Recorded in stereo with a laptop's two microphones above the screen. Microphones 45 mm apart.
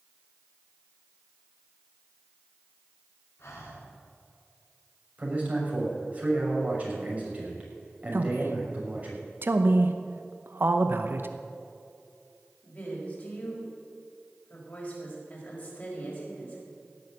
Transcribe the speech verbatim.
From this time forth, three-hour watches were instituted, and oh. day and night the watcher. Tell me all about it. Viz, do you... Her voice was as unsteady as his.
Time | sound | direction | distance
3.4 | breathing | 85° left | 6.5 m
5.2 | a man speaking | 35° right (ahead or behind) | 6.5 m
8.1 | a man speaking | 55° right (ahead or behind) | 0.8 m
12.6 | a woman speaking | 40° left (ahead or behind) | 4.5 m